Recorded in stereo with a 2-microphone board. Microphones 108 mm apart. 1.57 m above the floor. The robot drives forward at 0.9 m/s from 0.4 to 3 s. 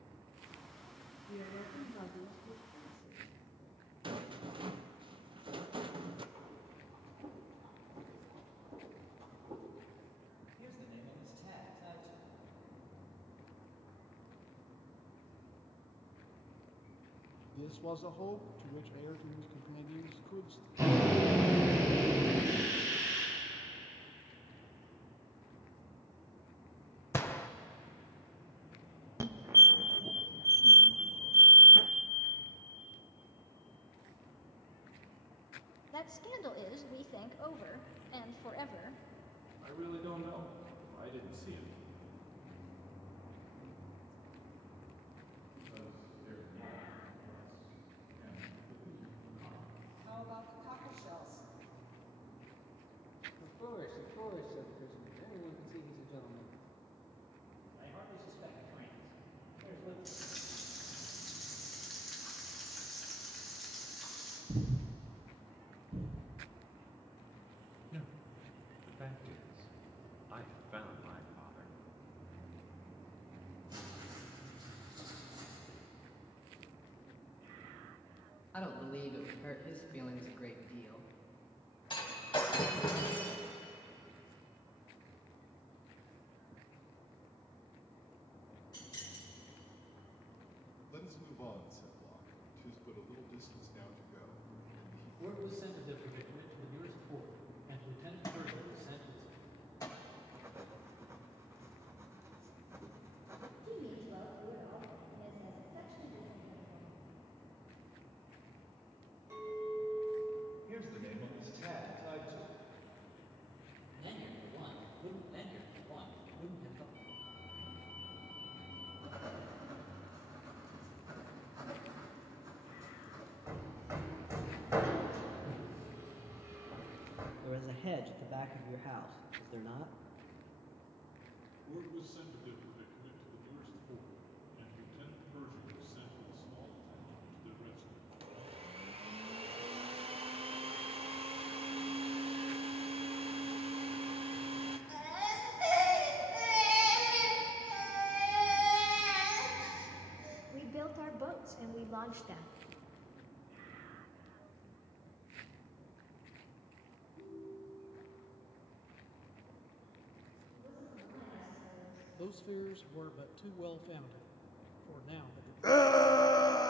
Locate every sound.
1.3 s a woman speaking: 80° left, 0.8 m; by 3.3 s 25° left (ahead or behind), 1.9 m
4.0 s a rattle: 50° right (ahead or behind), 0.5 m
6.3 s breathing: 70° right (ahead or behind), 3 m
10.6 s a man speaking: 55° right (ahead or behind), 5.5 m
17.6 s a man speaking: 60° left (ahead or behind), 0.6 m
20.8 s a drill: 35° right (ahead or behind), 5 m
27.1 s a gunshot: 25° left (ahead or behind), 0.7 m
29.2 s a fire alarm: 25° right (ahead or behind), 0.5 m
35.9 s a woman speaking: 35° left (ahead or behind), 0.6 m
39.6 s a man speaking: 50° right (ahead or behind), 2.5 m
45.5 s a man speaking: 25° right (ahead or behind), 7.5 m
49.9 s a woman speaking: 70° right (ahead or behind), 3 m
53.4 s a man speaking: 45° left (ahead or behind), 1.9 m
57.7 s a man speaking: 35° right (ahead or behind), 6.5 m
60.0 s frying: centre (ahead or behind), 2.5 m
64.5 s breathing: 65° right (ahead or behind), 0.7 m
67.9 s a man speaking: 10° right (ahead or behind), 1.3 m
73.7 s writing: 45° right (ahead or behind), 5 m
78.5 s a man speaking: 15° left (ahead or behind), 1.9 m
81.9 s breaking glass: 50° left (ahead or behind), 2.5 m
88.7 s keys jangling: 40° left (ahead or behind), 2.5 m
90.9 s a man speaking: 25° left (ahead or behind), 1.5 m
95.2 s a man speaking: 30° right (ahead or behind), 3.5 m
98.2 s a thud: 35° left (ahead or behind), 3 m
100.3 s writing: 25° right (ahead or behind), 1.0 m
103.6 s a woman speaking: 75° right (ahead or behind), 2.5 m
109.3 s a clink: 25° right (ahead or behind), 5.5 m
110.7 s a man speaking: 30° right (ahead or behind), 4.5 m
114.0 s a man speaking: 55° right (ahead or behind), 5 m
115.3 s a man speaking: centre (ahead or behind), 6 m
116.9 s a ringtone: 20° left (ahead or behind), 4.5 m
119.0 s writing: 35° right (ahead or behind), 3 m
123.5 s hammering: 25° right (ahead or behind), 1.8 m
127.4 s a man speaking: 65° right (ahead or behind), 0.9 m
131.7 s a man speaking: 70° right (ahead or behind), 3 m
138.1 s a blender: 60° right (ahead or behind), 0.6 m
144.9 s a baby crying: 15° right (ahead or behind), 1.9 m
150.5 s a woman speaking: 25° right (ahead or behind), 1.1 m
157.2 s a ringtone: 55° right (ahead or behind), 4.5 m
160.5 s a woman speaking: 65° right (ahead or behind), 6 m
162.2 s a man speaking: 55° left (ahead or behind), 0.6 m
165.6 s a shout: 40° left (ahead or behind), 0.6 m